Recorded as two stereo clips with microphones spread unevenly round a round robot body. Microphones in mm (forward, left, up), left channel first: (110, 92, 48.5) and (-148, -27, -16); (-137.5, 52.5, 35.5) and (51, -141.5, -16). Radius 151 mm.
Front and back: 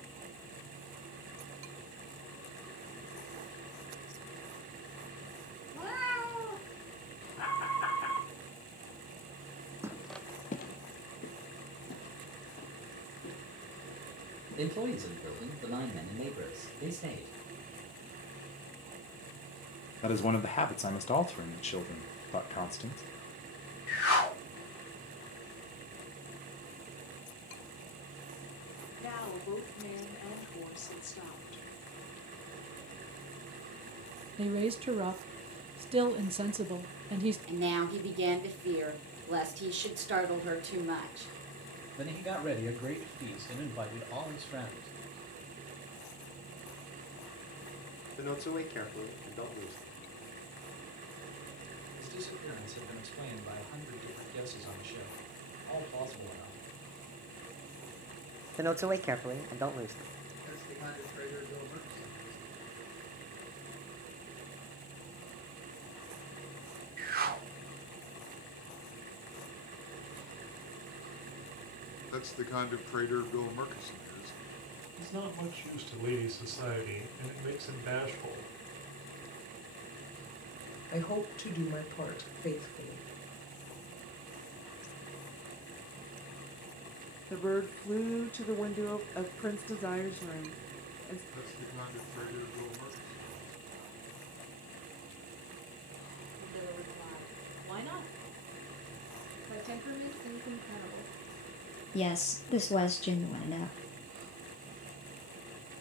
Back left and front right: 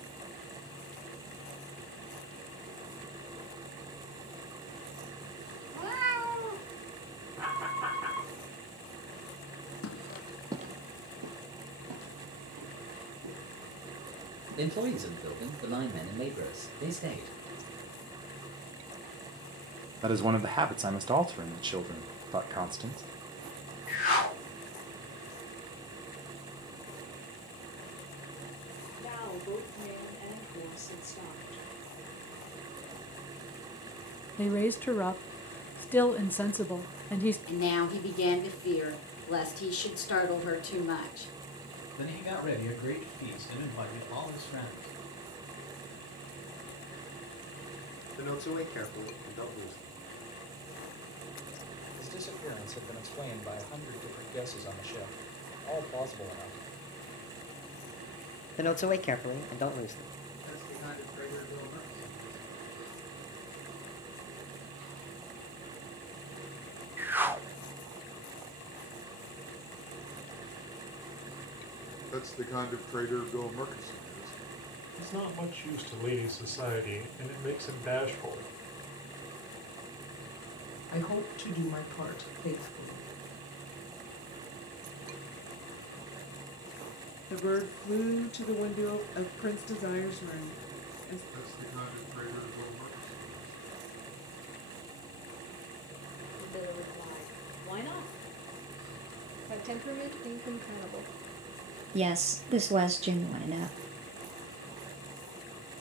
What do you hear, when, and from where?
5.7 s a cat meowing: 60° right, 4 m
7.4 s an alarm: 35° left, 3 m
9.8 s footsteps: 115° left, 0.9 m; by 15.3 s 35° right, 5.5 m
14.6 s a man speaking: 95° right, 2 m
20.0 s a man speaking: 45° right, 0.9 m
23.9 s a whoosh: 70° left, 3.5 m
29.0 s a woman speaking: 65° left, 2 m
34.4 s a woman speaking: 130° right, 0.8 m
37.5 s a woman speaking: 170° left, 2.5 m
42.0 s a man speaking: 120° left, 2.5 m
48.2 s a man speaking: 80° left, 1.8 m
52.0 s a man speaking: 145° right, 3 m
58.6 s a man speaking: straight behind, 0.7 m
60.5 s a man speaking: 75° left, 3 m
67.0 s a whoosh: 120° right, 0.8 m
72.1 s a man speaking: 50° left, 1.2 m
75.0 s a man speaking: 140° right, 3.5 m
80.9 s a woman speaking: 90° left, 2.5 m
87.3 s a woman speaking: 130° left, 1.1 m
91.3 s a man speaking: 25° right, 5 m
96.4 s a woman speaking: 160° right, 1.9 m
99.5 s a woman speaking: 100° right, 2.5 m
101.9 s a woman speaking: 50° right, 0.8 m